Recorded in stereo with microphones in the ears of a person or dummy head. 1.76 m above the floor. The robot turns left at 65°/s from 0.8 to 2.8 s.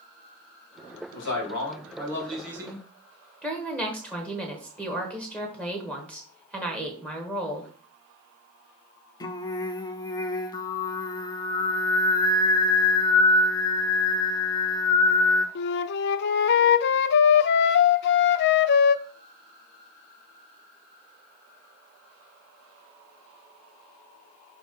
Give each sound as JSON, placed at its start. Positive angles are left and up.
{"t": 1.1, "sound": "a man speaking", "azimuth_deg": 80, "distance_m": 3.0}
{"t": 3.4, "sound": "a woman speaking", "side_deg": -10, "distance_m": 1.2}
{"t": 9.2, "sound": "singing", "side_deg": 25, "distance_m": 0.8}
{"t": 15.6, "sound": "a flute", "side_deg": 60, "distance_m": 0.5}